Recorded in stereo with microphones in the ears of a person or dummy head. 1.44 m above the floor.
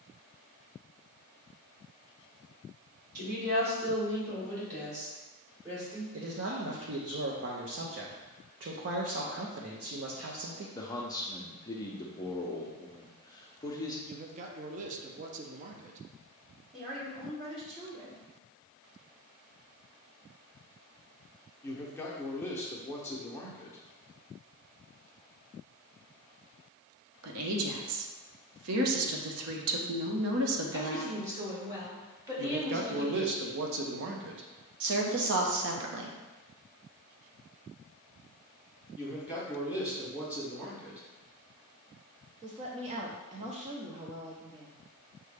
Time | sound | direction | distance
3.1 | a woman speaking | 40° right (ahead or behind) | 2 m
6.1 | a man speaking | 60° right (ahead or behind) | 0.6 m
10.8 | a man speaking | 15° left (ahead or behind) | 0.6 m
14.1 | a man speaking | 35° right (ahead or behind) | 0.5 m
16.7 | a woman speaking | 30° right (ahead or behind) | 2 m
21.6 | a man speaking | 10° left (ahead or behind) | 0.8 m
27.2 | a woman speaking | 70° right (ahead or behind) | 0.9 m
30.7 | a woman speaking | 15° right (ahead or behind) | 1.7 m
32.4 | a man speaking | 60° right (ahead or behind) | 0.6 m
34.8 | a woman speaking | 60° right (ahead or behind) | 0.8 m
39.0 | a man speaking | 5° right (ahead or behind) | 2.0 m
42.4 | a woman speaking | 35° right (ahead or behind) | 0.8 m